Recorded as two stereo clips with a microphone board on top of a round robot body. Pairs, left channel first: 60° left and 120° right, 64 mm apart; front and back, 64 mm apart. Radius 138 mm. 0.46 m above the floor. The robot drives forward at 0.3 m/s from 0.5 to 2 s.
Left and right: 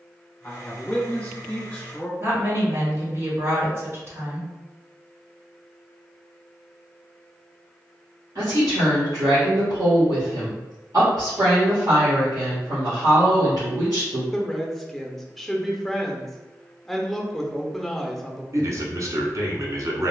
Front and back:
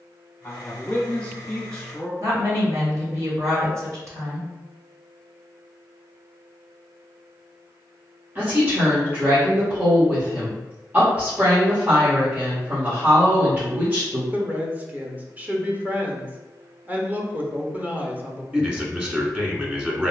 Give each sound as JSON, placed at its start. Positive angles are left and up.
{"t": 0.4, "sound": "a man speaking", "azimuth_deg": 35, "distance_m": 1.3}
{"t": 2.2, "sound": "a woman speaking", "azimuth_deg": -160, "distance_m": 1.7}
{"t": 8.3, "sound": "a woman speaking", "azimuth_deg": -130, "distance_m": 1.9}
{"t": 14.3, "sound": "a woman speaking", "azimuth_deg": 145, "distance_m": 0.8}
{"t": 18.5, "sound": "a man speaking", "azimuth_deg": -115, "distance_m": 1.0}